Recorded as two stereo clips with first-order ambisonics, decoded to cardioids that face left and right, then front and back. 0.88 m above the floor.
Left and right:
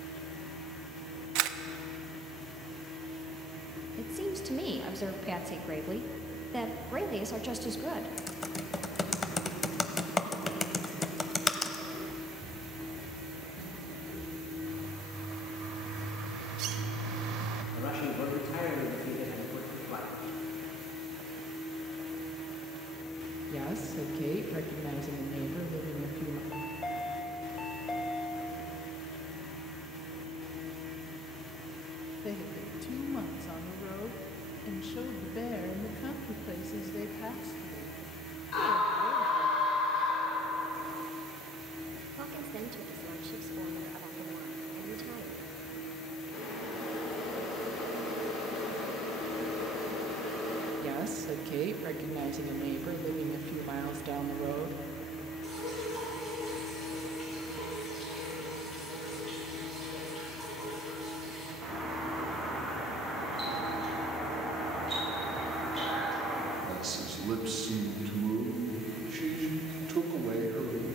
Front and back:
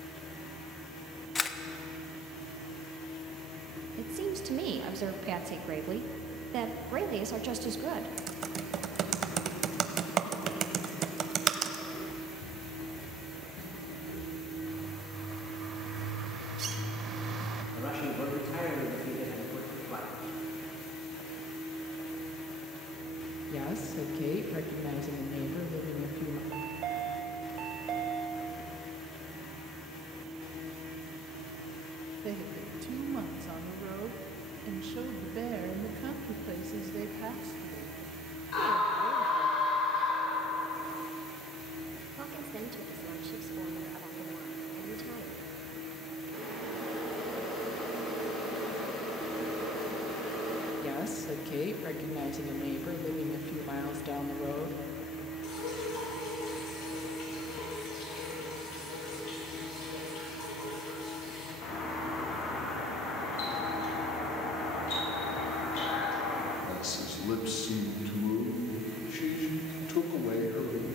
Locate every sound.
1.4 s a camera shutter: 75° right, 0.7 m
4.0 s a woman speaking: 175° right, 0.7 m
8.2 s typing on a keyboard: 155° left, 0.8 m
11.8 s footsteps: 10° left, 4.5 m; by 14.4 s 10° right, 5.5 m
14.6 s a bird: 125° right, 1.3 m
17.7 s a man speaking: 70° left, 1.7 m
23.5 s a woman speaking: 5° left, 0.9 m
26.5 s a chime: 155° left, 0.7 m
32.2 s a woman speaking: 150° left, 1.1 m
38.5 s a scream: 50° left, 3 m
42.2 s a woman speaking: 125° right, 1.1 m
46.3 s boiling: 80° left, 7 m
50.8 s a woman speaking: 65° right, 1.0 m
55.4 s dripping: 25° left, 7.5 m
61.6 s a doorbell: straight ahead, 6.5 m
66.6 s a man speaking: 25° right, 2.5 m